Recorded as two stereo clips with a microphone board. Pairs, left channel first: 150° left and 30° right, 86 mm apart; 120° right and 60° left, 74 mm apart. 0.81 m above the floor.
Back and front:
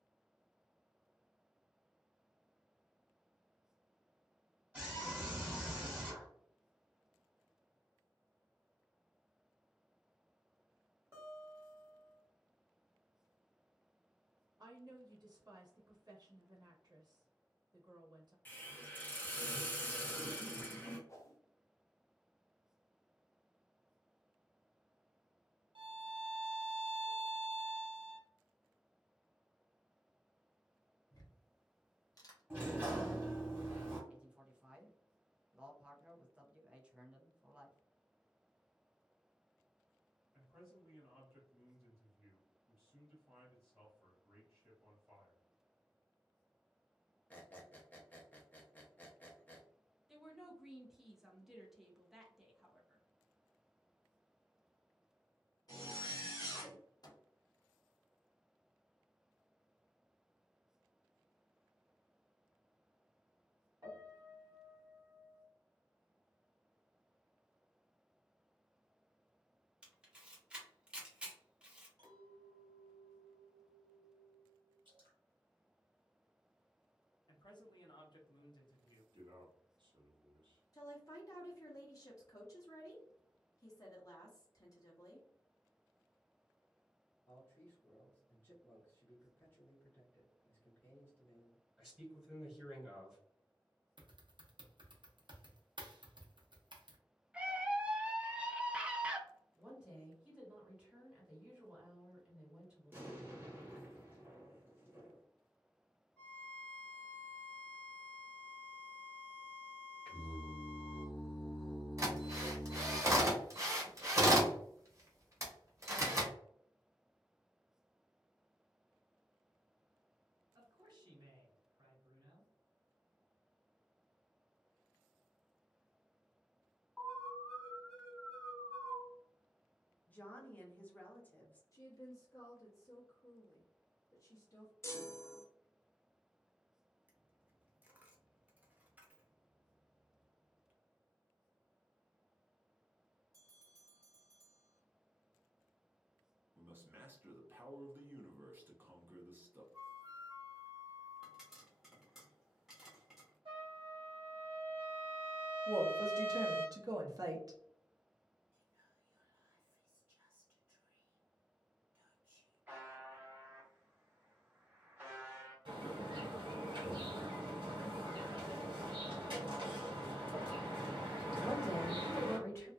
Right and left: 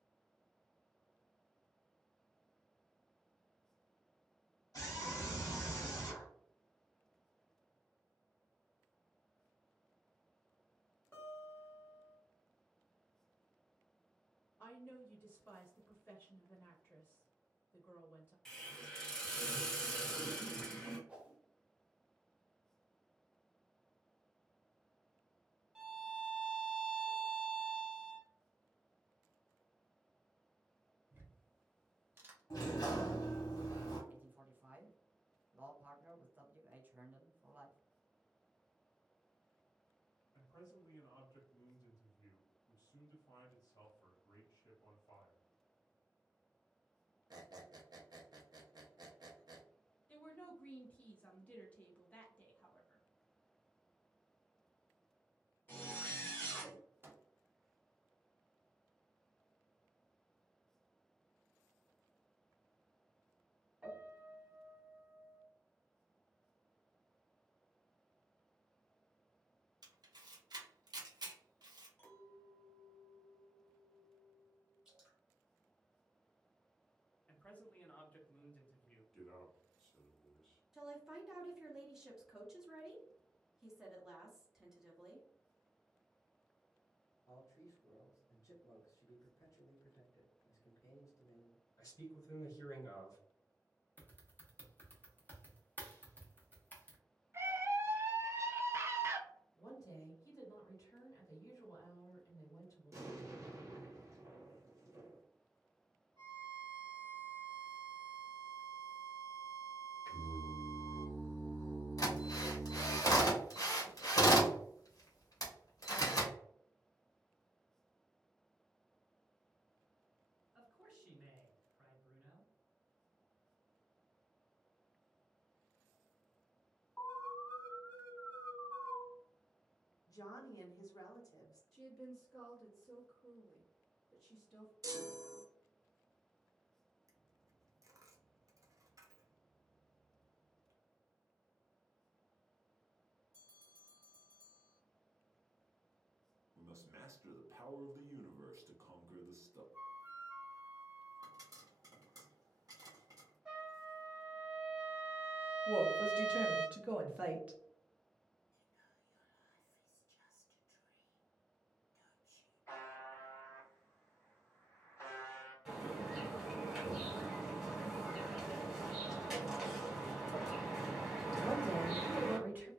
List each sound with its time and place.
4.7 s a scream: 100° right, 1.4 m
11.1 s a guitar: 70° right, 1.3 m
14.6 s a woman speaking: 65° right, 1.0 m
18.4 s a hiss: 175° left, 0.8 m
21.1 s a whoosh: 125° left, 0.6 m
25.8 s a violin: 20° right, 0.6 m
31.1 s ticking: 115° left, 0.8 m
32.5 s a sliding door: 95° right, 1.2 m
34.1 s a man speaking: 35° left, 0.6 m
40.3 s a man speaking: 100° right, 1.4 m
47.3 s a squeak: 80° left, 0.7 m
50.1 s a woman speaking: 110° right, 0.7 m
55.7 s a zipper: 175° left, 1.2 m
57.0 s a microwave: 115° left, 0.6 m
63.8 s a piano: straight ahead, 1.4 m
69.8 s a camera shutter: 50° left, 0.9 m
72.0 s a clink: 60° right, 1.1 m
74.8 s dripping: 20° right, 1.3 m
77.3 s a man speaking: 170° left, 0.7 m
79.1 s a man speaking: 35° right, 1.1 m
80.7 s a woman speaking: 140° left, 1.0 m
87.3 s a man speaking: 145° right, 0.8 m
91.8 s a man speaking: 110° right, 1.5 m
94.0 s typing on a keyboard: 55° right, 0.7 m
97.3 s a scream: 40° left, 0.6 m
99.6 s a woman speaking: 105° right, 1.4 m
102.9 s an explosion: 30° left, 1.1 m
106.2 s a violin: 70° left, 1.2 m
110.0 s singing: 75° left, 1.1 m
112.0 s a drill: 85° right, 1.0 m
120.5 s a man speaking: 15° right, 1.5 m
127.0 s an alarm: 140° right, 1.3 m
130.1 s a woman speaking: 140° right, 0.8 m
131.7 s a woman speaking: 160° left, 0.9 m
134.8 s a chime: 95° left, 0.5 m
137.1 s a dropped coin: 35° left, 0.6 m
143.3 s a bell: 75° right, 1.3 m
146.6 s a man speaking: 30° left, 0.7 m
149.7 s a flute: 10° left, 0.5 m
151.2 s a pop: 55° left, 1.1 m
153.4 s a trumpet: 20° right, 0.9 m
155.7 s a woman speaking: 5° right, 0.8 m
158.5 s whispering: 90° right, 1.5 m
162.7 s a buzzer: 90° right, 1.1 m
165.7 s a bird: 25° right, 1.5 m
171.4 s a woman speaking: 110° left, 1.3 m